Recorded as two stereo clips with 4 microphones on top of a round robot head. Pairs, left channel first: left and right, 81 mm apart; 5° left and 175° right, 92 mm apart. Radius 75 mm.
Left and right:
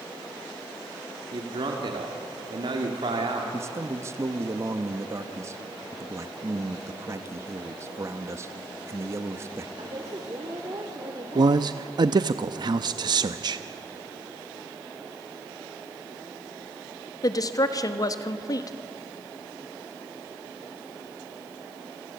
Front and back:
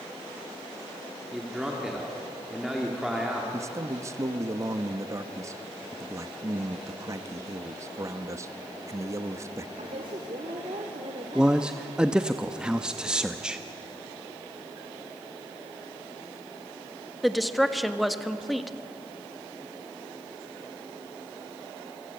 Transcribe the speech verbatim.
You've drunk it all, and now you cry out. We stumbled slowly along in the darkness, with the black moon of the craggy hills around us, and the yellow speck. Was a difficult house to search. The destruction was complete.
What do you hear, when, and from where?
1.3 s a man speaking: 90° right, 2.5 m
3.5 s a man speaking: 130° right, 1.1 m
9.8 s a woman speaking: 140° right, 2 m
11.3 s a man speaking: 95° right, 0.7 m
17.2 s a woman speaking: 95° left, 1.4 m